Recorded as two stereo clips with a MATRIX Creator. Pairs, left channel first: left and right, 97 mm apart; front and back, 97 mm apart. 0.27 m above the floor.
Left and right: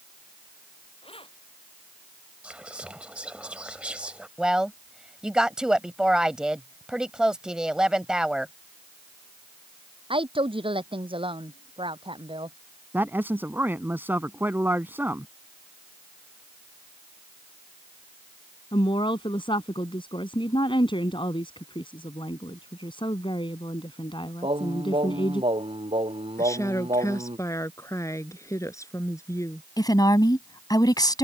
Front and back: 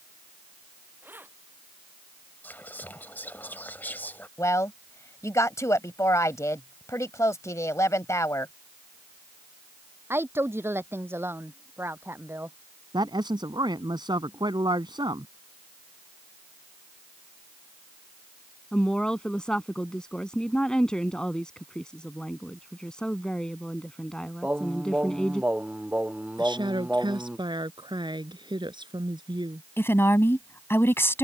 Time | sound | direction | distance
1.0 | keys jangling | 110° left | ?
2.4 | whispering | 30° right | ?
4.4 | a woman speaking | 10° right | ?
10.1 | a woman speaking | 115° right | ?
12.9 | a man speaking | 155° right | ?
18.7 | a woman speaking | 80° left | ?
24.4 | singing | 105° right | ?
26.4 | a woman speaking | 145° left | ?
29.8 | a woman speaking | 60° left | ?